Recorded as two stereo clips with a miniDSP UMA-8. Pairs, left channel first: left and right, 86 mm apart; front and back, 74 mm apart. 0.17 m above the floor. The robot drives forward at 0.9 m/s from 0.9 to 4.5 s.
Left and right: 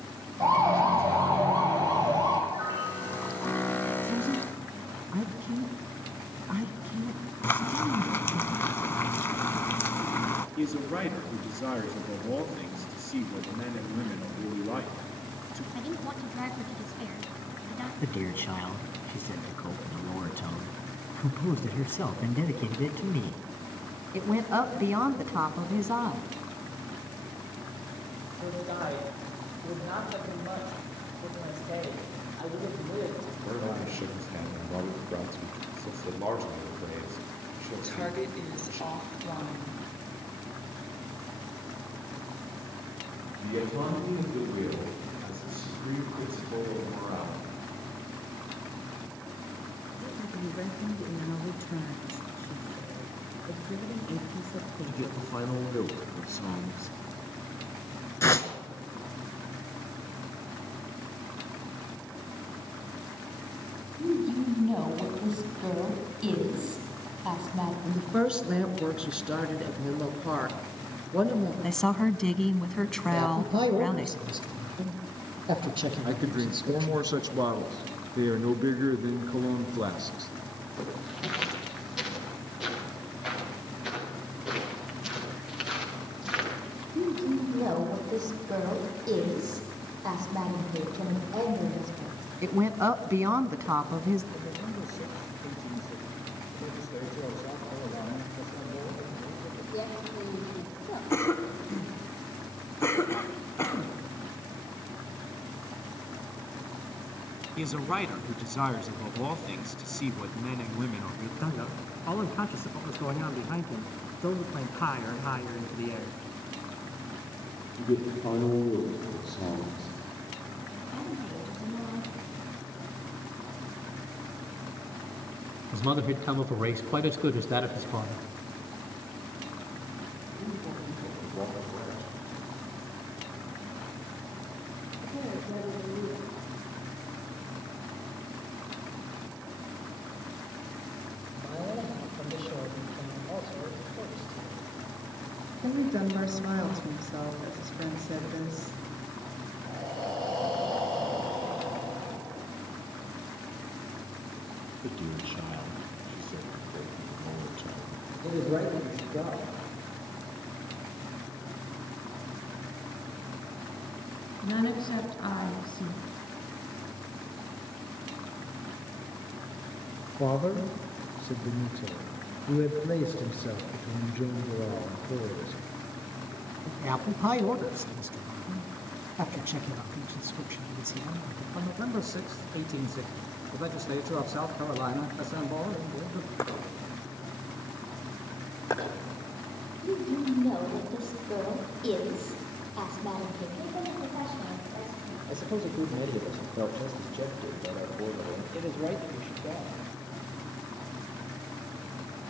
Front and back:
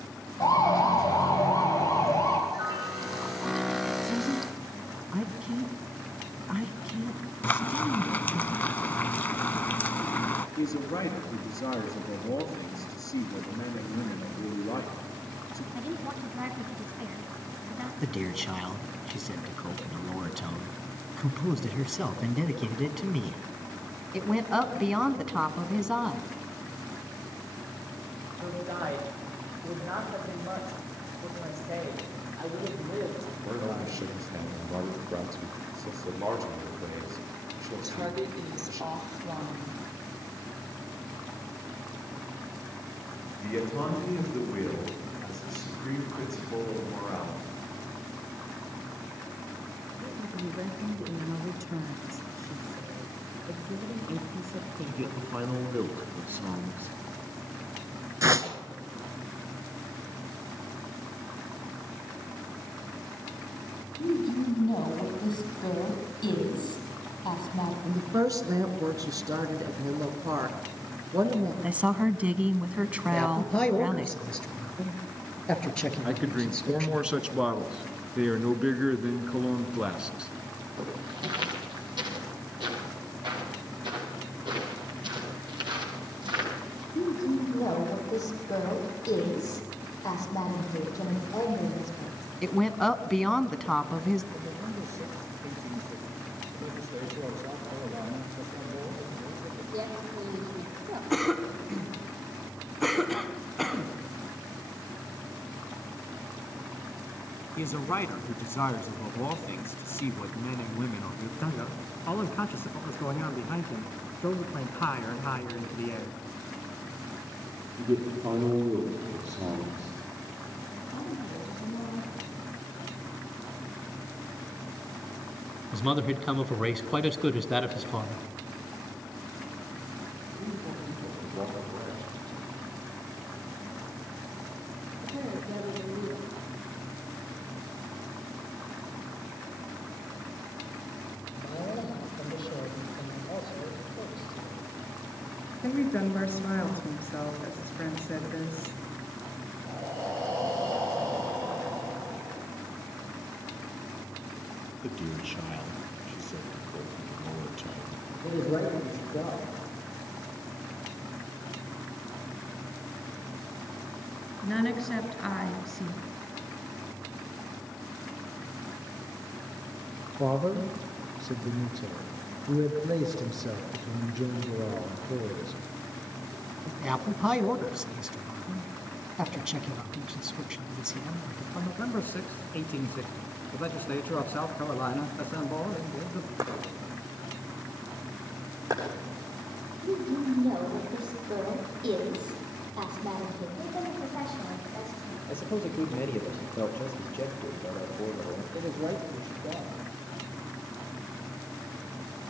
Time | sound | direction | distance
0.4 | a siren | 40° right | 7.5 m
2.5 | a piano | 135° right | 4.5 m
4.0 | a woman speaking | 70° right | 1.1 m
7.4 | frying | 50° left | 0.6 m
10.6 | a man speaking | 5° left | 2.5 m
15.7 | a woman speaking | 175° right | 1.7 m
18.0 | a man speaking | 100° left | 1.3 m
24.1 | a woman speaking | 110° right | 1.5 m
28.4 | a man speaking | 130° right | 7 m
33.5 | a man speaking | 145° right | 4 m
37.8 | a woman speaking | 170° left | 3.5 m
43.4 | a man speaking | 85° right | 10 m
50.0 | a woman speaking | 150° left | 3 m
54.9 | a man speaking | 130° left | 1.9 m
58.2 | a whoosh | 145° left | 1.4 m
64.0 | a woman speaking | 10° right | 6.5 m
67.8 | a woman speaking | 165° right | 2 m
71.6 | a woman speaking | 165° left | 1.0 m
73.1 | a man speaking | 75° right | 3 m
76.0 | a man speaking | 105° right | 1.5 m
80.8 | footsteps | 175° right | 9.5 m
87.0 | a woman speaking | 45° right | 6.5 m
92.4 | a woman speaking | 80° right | 1.1 m
94.3 | a man speaking | 140° left | 3 m
99.7 | a woman speaking | 150° left | 6.5 m
101.1 | a cough | 90° left | 1.6 m
107.6 | a man speaking | 10° left | 1.2 m
111.4 | a man speaking | 45° left | 1.6 m
117.8 | a man speaking | 140° left | 4 m
120.9 | a woman speaking | straight ahead | 4 m
125.7 | a man speaking | 95° right | 1.3 m
130.3 | a man speaking | 155° right | 7 m
135.0 | a woman speaking | 155° right | 4.5 m
141.3 | a man speaking | 10° right | 5 m
145.6 | a woman speaking | 60° right | 3 m
149.7 | breathing | 130° right | 9.5 m
154.8 | a man speaking | 90° right | 3.5 m
158.2 | a man speaking | 50° right | 9 m
164.4 | a woman speaking | 90° left | 2.5 m
170.2 | a man speaking | 155° left | 2.5 m
176.8 | a man speaking | 110° right | 1.4 m
181.6 | a man speaking | 55° right | 1.6 m
186.4 | chopping | 150° left | 8 m
189.8 | a woman speaking | straight behind | 6.5 m
193.6 | a woman speaking | 85° right | 10 m
195.3 | a man speaking | 60° right | 4 m
198.5 | a man speaking | 170° right | 3.5 m